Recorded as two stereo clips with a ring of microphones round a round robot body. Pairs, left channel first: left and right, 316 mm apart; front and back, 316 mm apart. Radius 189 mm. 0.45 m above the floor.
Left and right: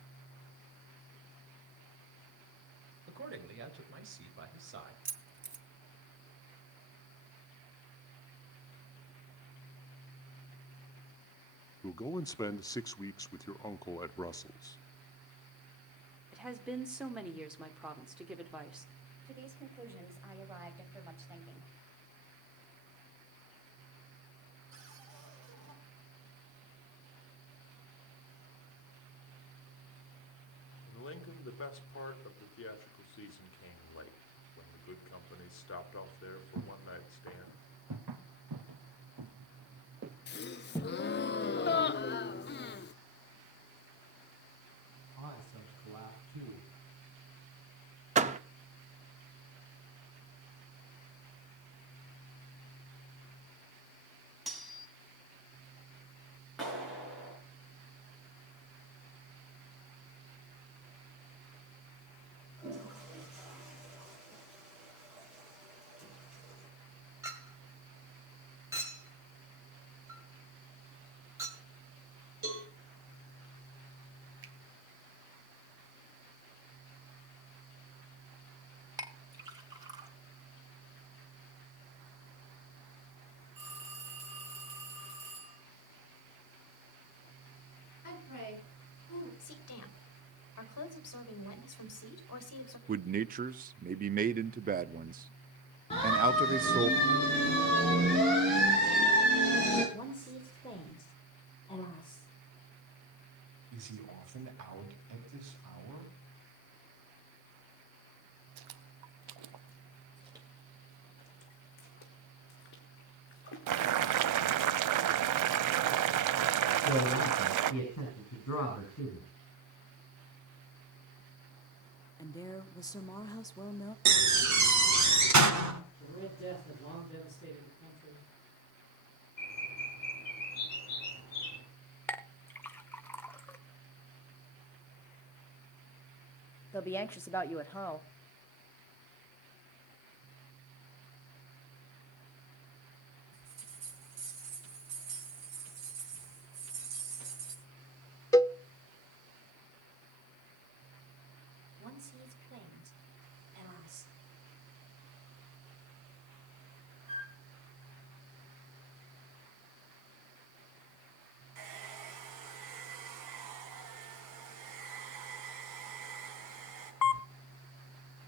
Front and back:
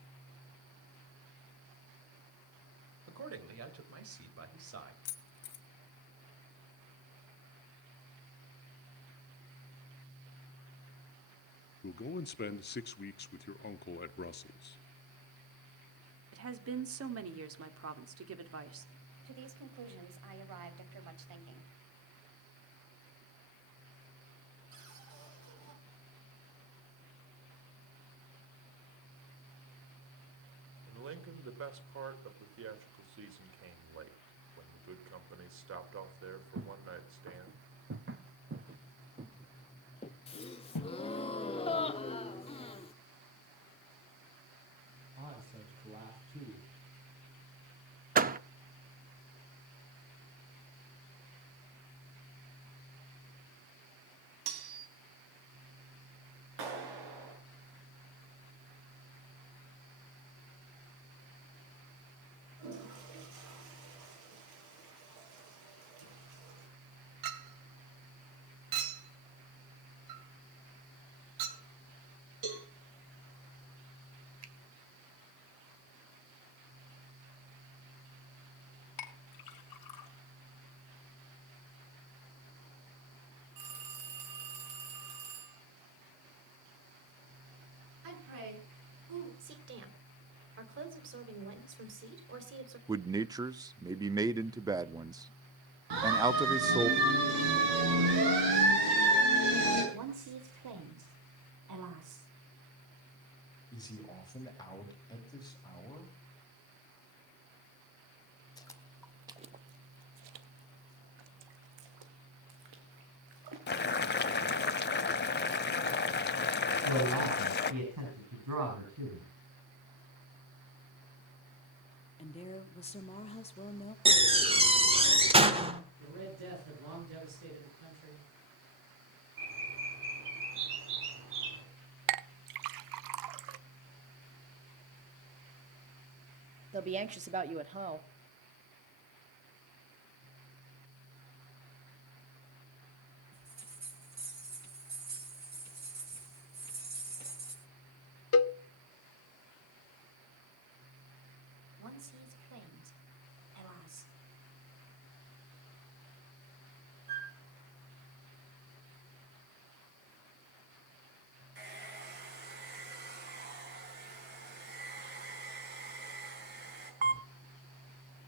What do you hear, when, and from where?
3.1 s a man speaking: 140° right, 3 m
5.0 s keys jangling: 25° right, 2 m
11.8 s a man speaking: 20° left, 0.9 m
16.3 s a woman speaking: 175° right, 1.7 m
19.2 s a woman speaking: 175° right, 2.5 m
24.7 s a cupboard door: 150° right, 8 m
30.9 s a man speaking: 135° left, 1.9 m
36.5 s footsteps: 130° right, 2.5 m; by 41.0 s 15° left, 0.7 m
40.3 s a gasp: 60° left, 0.5 m
45.2 s a man speaking: 110° right, 4 m
48.1 s a door slam: 140° right, 0.9 m
54.5 s cutlery clinking: straight behind, 2.5 m
56.6 s a clap: straight behind, 7.5 m
62.6 s a toilet flushing: straight behind, 6 m
67.2 s a clink: 170° right, 2.5 m
72.4 s a cowbell: 155° right, 8 m
74.4 s a finger snap: 145° right, 1.9 m
79.0 s a clink: 10° right, 2 m
83.6 s a phone ringing: 165° right, 6 m
88.0 s a woman speaking: 155° left, 7.5 m
89.4 s a woman speaking: 130° left, 2.5 m
92.9 s a man speaking: 115° right, 0.8 m
95.9 s a siren: 165° left, 8 m; by 99.8 s 175° right, 10.5 m
99.9 s a woman speaking: 165° left, 2.0 m
103.7 s a man speaking: 75° right, 3.5 m
108.6 s footsteps: 75° right, 1.4 m; by 114.4 s 145° left, 4.5 m
113.7 s boiling: 60° right, 0.9 m
116.7 s a man speaking: 140° left, 5.5 m
122.2 s a woman speaking: 30° left, 1.3 m
124.0 s a door slam: 110° right, 1.5 m
126.0 s a man speaking: 165° left, 9 m
129.4 s a bird: 150° left, 6 m
132.1 s a clink: 175° left, 0.6 m
136.7 s a woman speaking: 160° left, 1.0 m
143.3 s a bell: 120° right, 6.5 m
148.3 s a cowbell: 10° left, 0.6 m
151.8 s a woman speaking: 150° right, 3 m
157.1 s a flute: 165° right, 4.5 m
161.6 s a hair dryer: 125° right, 4 m
167.0 s a camera shutter: 115° left, 0.7 m